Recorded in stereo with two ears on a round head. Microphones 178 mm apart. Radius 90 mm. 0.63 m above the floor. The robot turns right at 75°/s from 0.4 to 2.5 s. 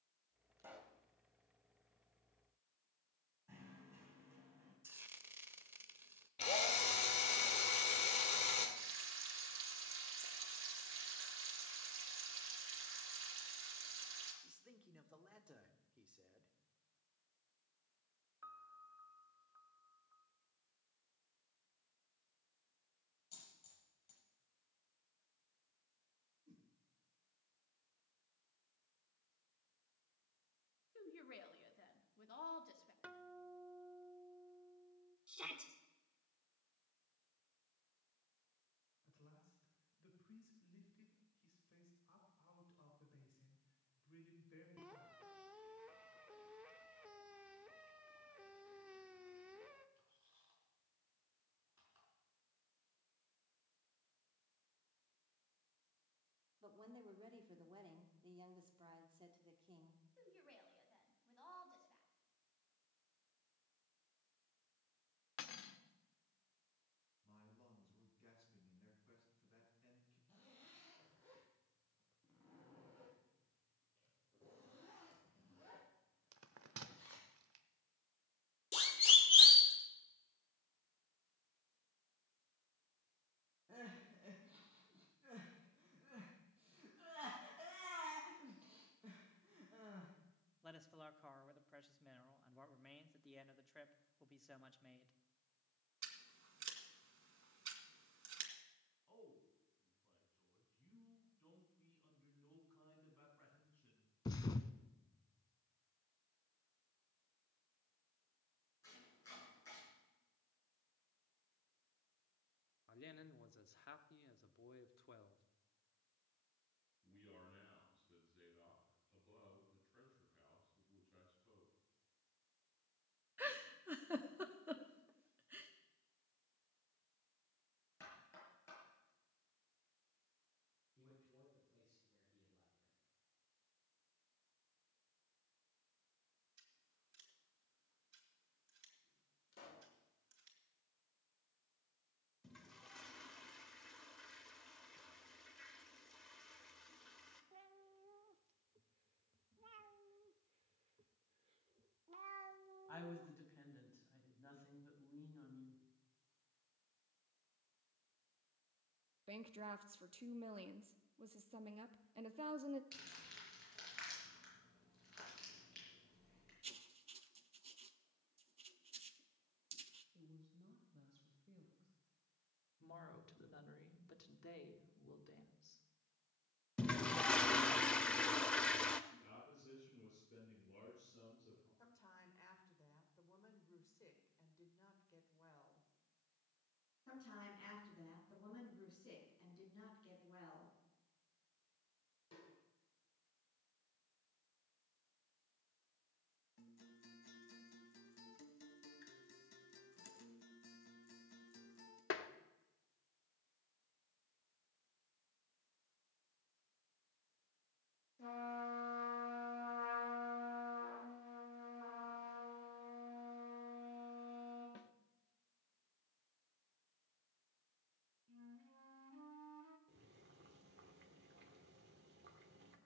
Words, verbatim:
He's thinking of the letter, he said. To Euralia, then, with all dispatch. Shit! At last, the prince lifted his face up out of the basin, breathing very hard. But when they were ready for the wedding, the youngest bride said to the king, To Euralia, then, with all dispatch. My lungs were gasping in their quest for that nth. Let us fill our car with a precious mineral, and what remains at the end of the trip will be so much made. Oh, replied George, you don't be under no kind of apprehension. Olenin was as happy as a boy of twelve. We are now, said Zadok, above the treasure house of which I spoke. He went toward the place where he had left her. I was the dependent. I did nothing but lean on you. Bank drafts for two millions, was his summing up, and a thousand... It was not Master Felix. Tomorrow to the nunnery, but today we'll dance. The opposition was spending large sums of... Some time after that, the woman grew sick and did not get well. Some time after that, the woman grew sick and did not get well.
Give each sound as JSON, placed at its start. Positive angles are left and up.
{"t": 0.6, "sound": "a pop", "side_deg": -15, "distance_m": 1.4}
{"t": 3.5, "sound": "knocking", "side_deg": -15, "distance_m": 3.5}
{"t": 4.8, "sound": "frying", "side_deg": -10, "distance_m": 0.5}
{"t": 6.4, "sound": "a drill", "side_deg": 35, "distance_m": 2.0}
{"t": 8.8, "sound": "frying", "side_deg": -75, "distance_m": 3.0}
{"t": 14.4, "sound": "a man speaking", "side_deg": -5, "distance_m": 1.6}
{"t": 18.4, "sound": "a piano", "side_deg": -15, "distance_m": 0.7}
{"t": 23.3, "sound": "a dropped coin", "side_deg": 55, "distance_m": 6.5}
{"t": 26.5, "sound": "a whoosh", "side_deg": -25, "distance_m": 3.5}
{"t": 30.9, "sound": "a woman speaking", "side_deg": 50, "distance_m": 1.6}
{"t": 33.0, "sound": "a guitar", "side_deg": -5, "distance_m": 0.5}
{"t": 35.3, "sound": "a shout", "side_deg": -5, "distance_m": 1.7}
{"t": 39.0, "sound": "a man speaking", "side_deg": 65, "distance_m": 3.5}
{"t": 44.8, "sound": "a squeak", "side_deg": -5, "distance_m": 0.9}
{"t": 50.0, "sound": "a squeak", "side_deg": -10, "distance_m": 5.5}
{"t": 56.6, "sound": "a woman speaking", "side_deg": -25, "distance_m": 1.8}
{"t": 60.2, "sound": "a woman speaking", "side_deg": 5, "distance_m": 4.0}
{"t": 65.4, "sound": "cutlery clinking", "side_deg": 70, "distance_m": 1.1}
{"t": 67.2, "sound": "a man speaking", "side_deg": 35, "distance_m": 8.0}
{"t": 70.3, "sound": "a zipper", "side_deg": 10, "distance_m": 4.0}
{"t": 76.3, "sound": "a bell", "side_deg": -85, "distance_m": 0.9}
{"t": 78.7, "sound": "a siren", "side_deg": 35, "distance_m": 2.5}
{"t": 83.7, "sound": "crying", "side_deg": -10, "distance_m": 5.0}
{"t": 90.6, "sound": "a man speaking", "side_deg": 0, "distance_m": 0.9}
{"t": 96.0, "sound": "scissors", "side_deg": -65, "distance_m": 1.7}
{"t": 99.1, "sound": "a man speaking", "side_deg": 10, "distance_m": 6.0}
{"t": 104.2, "sound": "a thud", "side_deg": 20, "distance_m": 0.7}
{"t": 108.8, "sound": "chopping", "side_deg": 15, "distance_m": 10.0}
{"t": 112.9, "sound": "a man speaking", "side_deg": 55, "distance_m": 1.0}
{"t": 117.0, "sound": "a man speaking", "side_deg": 0, "distance_m": 10.0}
{"t": 123.4, "sound": "a giggle", "side_deg": -10, "distance_m": 1.1}
{"t": 128.0, "sound": "knocking", "side_deg": 15, "distance_m": 8.0}
{"t": 131.0, "sound": "a man speaking", "side_deg": 10, "distance_m": 8.0}
{"t": 136.6, "sound": "scissors", "side_deg": -80, "distance_m": 3.0}
{"t": 139.5, "sound": "a pop", "side_deg": 45, "distance_m": 2.5}
{"t": 142.4, "sound": "a toilet flushing", "side_deg": 0, "distance_m": 1.4}
{"t": 147.5, "sound": "a cat meowing", "side_deg": -30, "distance_m": 0.5}
{"t": 152.9, "sound": "a woman speaking", "side_deg": 10, "distance_m": 4.0}
{"t": 159.3, "sound": "a woman speaking", "side_deg": -30, "distance_m": 0.7}
{"t": 162.9, "sound": "crumpling", "side_deg": 5, "distance_m": 6.5}
{"t": 166.6, "sound": "writing", "side_deg": -30, "distance_m": 0.7}
{"t": 170.1, "sound": "a woman speaking", "side_deg": -35, "distance_m": 2.5}
{"t": 172.8, "sound": "a woman speaking", "side_deg": 55, "distance_m": 1.9}
{"t": 176.8, "sound": "a toilet flushing", "side_deg": 5, "distance_m": 0.6}
{"t": 179.1, "sound": "a man speaking", "side_deg": 40, "distance_m": 9.5}
{"t": 181.8, "sound": "a woman speaking", "side_deg": 15, "distance_m": 2.5}
{"t": 187.1, "sound": "a woman speaking", "side_deg": 25, "distance_m": 8.5}
{"t": 192.3, "sound": "a snare drum", "side_deg": 30, "distance_m": 7.5}
{"t": 196.6, "sound": "a guitar", "side_deg": 70, "distance_m": 1.9}
{"t": 202.1, "sound": "tapping", "side_deg": 65, "distance_m": 1.0}
{"t": 208.2, "sound": "a trumpet", "side_deg": 40, "distance_m": 8.5}
{"t": 214.8, "sound": "a snare drum", "side_deg": 55, "distance_m": 0.7}
{"t": 218.3, "sound": "a flute", "side_deg": -75, "distance_m": 1.0}
{"t": 219.9, "sound": "boiling", "side_deg": -60, "distance_m": 1.6}